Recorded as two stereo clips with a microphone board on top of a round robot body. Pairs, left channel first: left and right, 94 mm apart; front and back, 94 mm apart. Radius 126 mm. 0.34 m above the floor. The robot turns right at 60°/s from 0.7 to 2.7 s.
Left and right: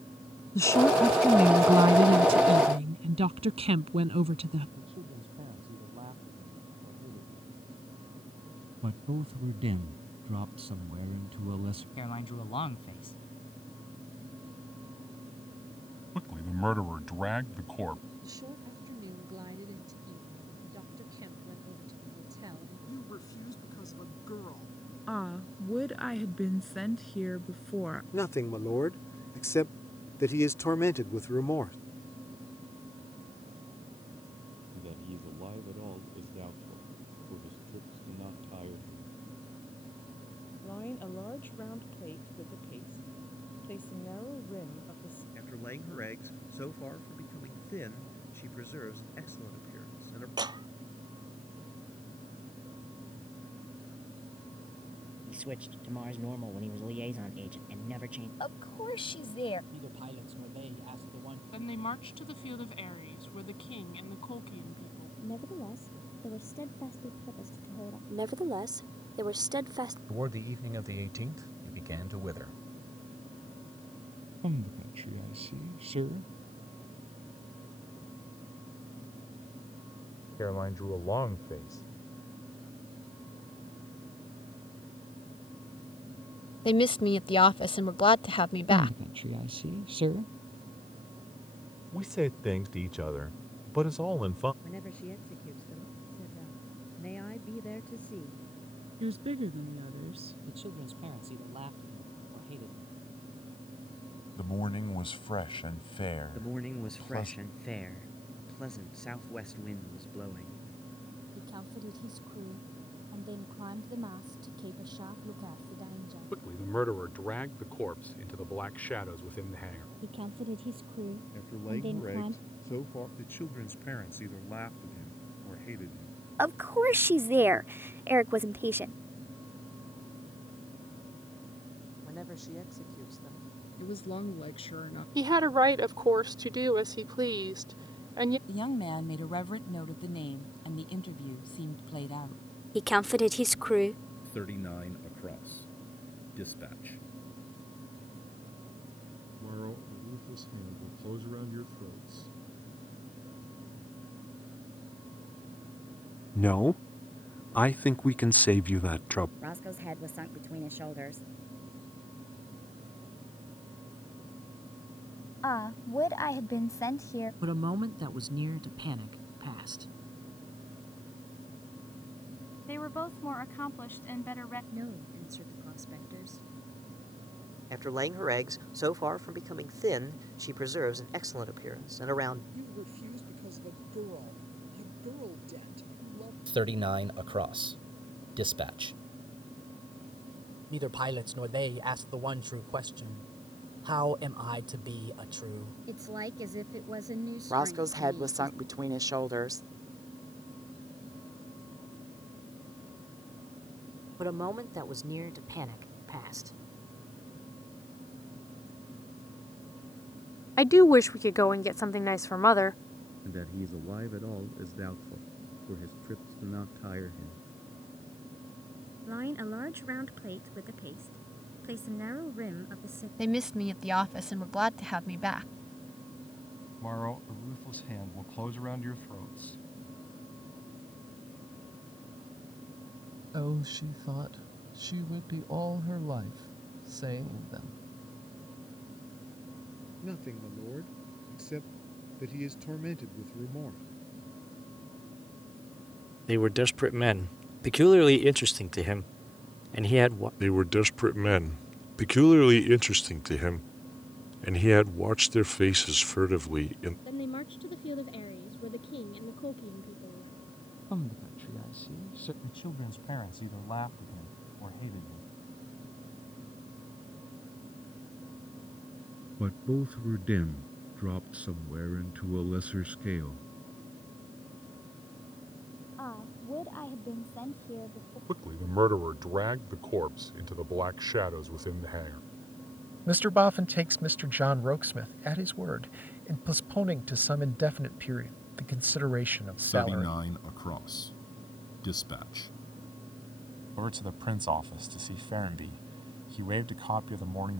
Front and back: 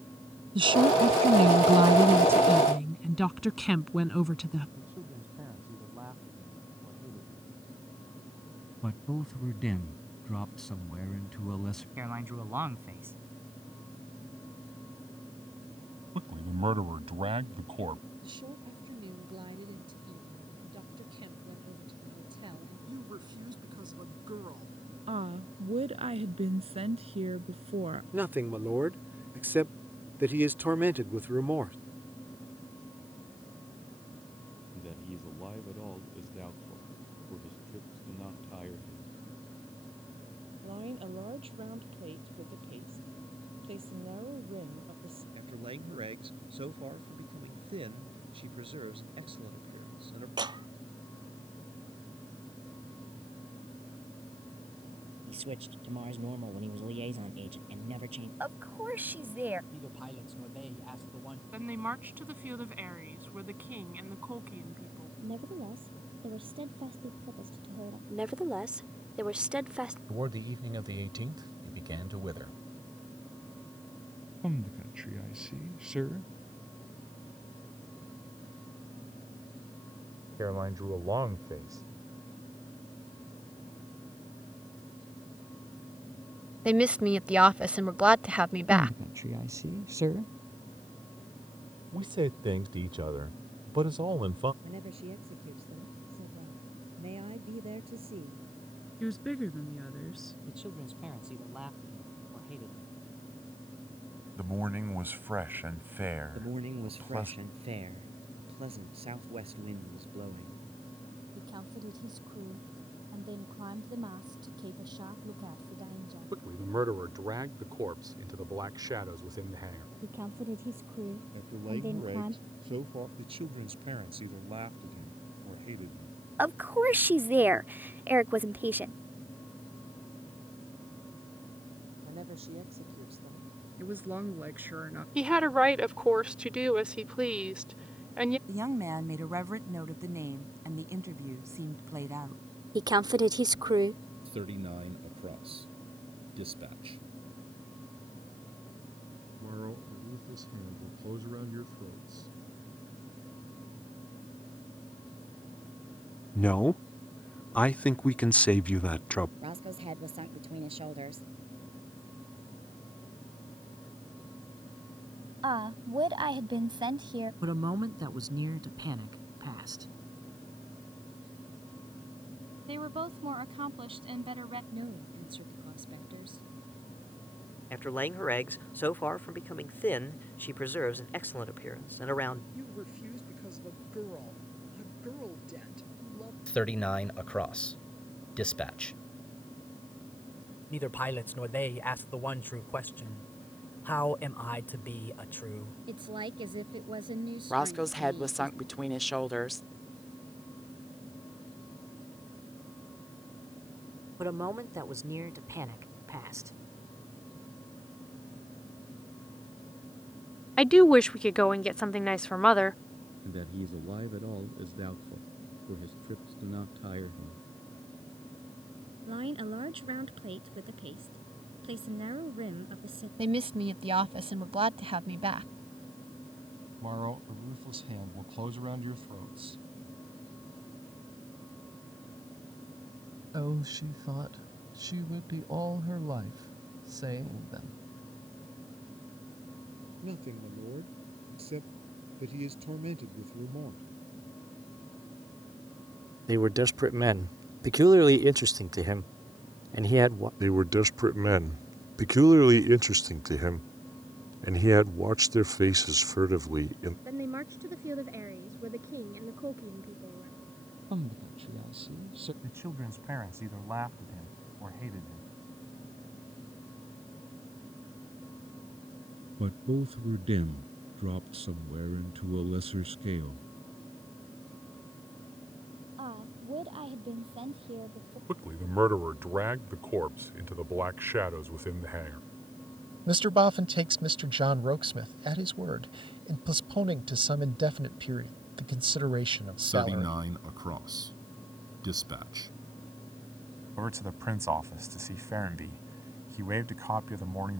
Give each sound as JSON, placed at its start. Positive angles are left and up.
{"t": 0.6, "sound": "a woman speaking", "azimuth_deg": 150}
{"t": 4.8, "sound": "a man speaking", "azimuth_deg": -105}
{"t": 8.8, "sound": "a man speaking", "azimuth_deg": -85}
{"t": 12.0, "sound": "a man speaking", "azimuth_deg": 115}
{"t": 16.1, "sound": "a man speaking", "azimuth_deg": 180}
{"t": 18.2, "sound": "a woman speaking", "azimuth_deg": -140}
{"t": 22.9, "sound": "a woman speaking", "azimuth_deg": 140}
{"t": 25.1, "sound": "a woman speaking", "azimuth_deg": 180}
{"t": 28.1, "sound": "a man speaking", "azimuth_deg": 125}
{"t": 34.7, "sound": "a man speaking", "azimuth_deg": -90}
{"t": 40.6, "sound": "a woman speaking", "azimuth_deg": 160}
{"t": 45.4, "sound": "a man speaking", "azimuth_deg": 155}
{"t": 50.4, "sound": "a clap", "azimuth_deg": -135}
{"t": 55.3, "sound": "a man speaking", "azimuth_deg": -170}
{"t": 58.4, "sound": "a woman speaking", "azimuth_deg": 110}
{"t": 59.7, "sound": "a man speaking", "azimuth_deg": -90}
{"t": 61.5, "sound": "a woman speaking", "azimuth_deg": 110}
{"t": 65.2, "sound": "a woman speaking", "azimuth_deg": 155}
{"t": 68.1, "sound": "a woman speaking", "azimuth_deg": -105}
{"t": 70.1, "sound": "a man speaking", "azimuth_deg": -140}
{"t": 74.4, "sound": "a man speaking", "azimuth_deg": -100}
{"t": 80.4, "sound": "a man speaking", "azimuth_deg": 135}
{"t": 86.7, "sound": "a woman speaking", "azimuth_deg": 105}
{"t": 88.7, "sound": "a man speaking", "azimuth_deg": -120}
{"t": 91.9, "sound": "a man speaking", "azimuth_deg": -175}
{"t": 94.6, "sound": "a woman speaking", "azimuth_deg": 165}
{"t": 99.0, "sound": "a woman speaking", "azimuth_deg": -85}
{"t": 100.5, "sound": "a man speaking", "azimuth_deg": -100}
{"t": 104.4, "sound": "a man speaking", "azimuth_deg": 110}
{"t": 106.3, "sound": "a man speaking", "azimuth_deg": 175}
{"t": 111.3, "sound": "a woman speaking", "azimuth_deg": -135}
{"t": 116.3, "sound": "a man speaking", "azimuth_deg": 155}
{"t": 120.0, "sound": "a woman speaking", "azimuth_deg": -115}
{"t": 121.3, "sound": "a man speaking", "azimuth_deg": 150}
{"t": 123.2, "sound": "a man speaking", "azimuth_deg": 160}
{"t": 126.4, "sound": "a woman speaking", "azimuth_deg": -130}
{"t": 132.1, "sound": "a woman speaking", "azimuth_deg": 180}
{"t": 133.8, "sound": "a woman speaking", "azimuth_deg": 110}
{"t": 135.2, "sound": "a woman speaking", "azimuth_deg": -105}
{"t": 138.5, "sound": "a woman speaking", "azimuth_deg": 120}
{"t": 142.8, "sound": "a woman speaking", "azimuth_deg": 180}
{"t": 144.2, "sound": "a man speaking", "azimuth_deg": 160}
{"t": 149.4, "sound": "a man speaking", "azimuth_deg": -130}
{"t": 156.3, "sound": "a man speaking", "azimuth_deg": 50}
{"t": 159.4, "sound": "a woman speaking", "azimuth_deg": -160}
{"t": 165.4, "sound": "a woman speaking", "azimuth_deg": 145}
{"t": 167.4, "sound": "a man speaking", "azimuth_deg": -130}
{"t": 172.7, "sound": "a woman speaking", "azimuth_deg": 160}
{"t": 174.7, "sound": "a woman speaking", "azimuth_deg": -150}
{"t": 177.7, "sound": "a man speaking", "azimuth_deg": -60}
{"t": 182.5, "sound": "a woman speaking", "azimuth_deg": -100}
{"t": 186.5, "sound": "a man speaking", "azimuth_deg": -80}
{"t": 190.7, "sound": "a man speaking", "azimuth_deg": -65}
{"t": 195.9, "sound": "a woman speaking", "azimuth_deg": -145}
{"t": 197.5, "sound": "a woman speaking", "azimuth_deg": -90}
{"t": 204.2, "sound": "a man speaking", "azimuth_deg": -130}
{"t": 210.6, "sound": "a woman speaking", "azimuth_deg": 75}
{"t": 213.2, "sound": "a man speaking", "azimuth_deg": -150}
{"t": 219.1, "sound": "a woman speaking", "azimuth_deg": -155}
{"t": 223.2, "sound": "a woman speaking", "azimuth_deg": -175}
{"t": 226.8, "sound": "a man speaking", "azimuth_deg": 165}
{"t": 233.3, "sound": "a woman speaking", "azimuth_deg": -135}
{"t": 240.0, "sound": "a man speaking", "azimuth_deg": -170}
{"t": 246.3, "sound": "a man speaking", "azimuth_deg": -175}
{"t": 250.4, "sound": "a man speaking", "azimuth_deg": 180}
{"t": 257.1, "sound": "a woman speaking", "azimuth_deg": 120}
{"t": 260.9, "sound": "a man speaking", "azimuth_deg": 165}
{"t": 262.4, "sound": "a man speaking", "azimuth_deg": 115}
{"t": 269.4, "sound": "a man speaking", "azimuth_deg": -165}
{"t": 276.0, "sound": "a woman speaking", "azimuth_deg": 160}
{"t": 278.3, "sound": "a man speaking", "azimuth_deg": -120}
{"t": 283.1, "sound": "a man speaking", "azimuth_deg": -160}
{"t": 289.6, "sound": "a man speaking", "azimuth_deg": 135}
{"t": 293.8, "sound": "a man speaking", "azimuth_deg": -120}